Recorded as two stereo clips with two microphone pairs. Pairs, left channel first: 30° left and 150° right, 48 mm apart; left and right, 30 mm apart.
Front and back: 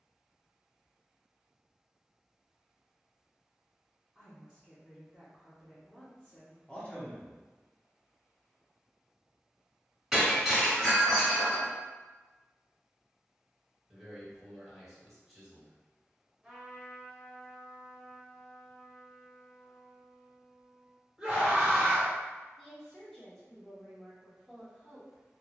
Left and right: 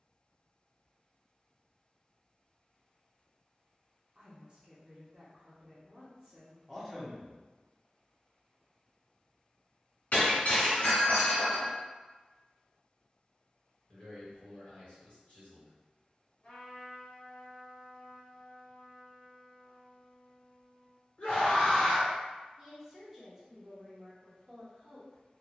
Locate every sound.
4.2 s a woman speaking: 70° right, 0.7 m
6.7 s a man speaking: 15° left, 0.7 m
10.1 s breaking glass: 125° left, 1.6 m
13.9 s a man speaking: 120° left, 1.9 m
16.4 s a trumpet: 125° left, 1.0 m
21.2 s a scream: 125° left, 1.9 m
22.6 s a woman speaking: 20° right, 1.1 m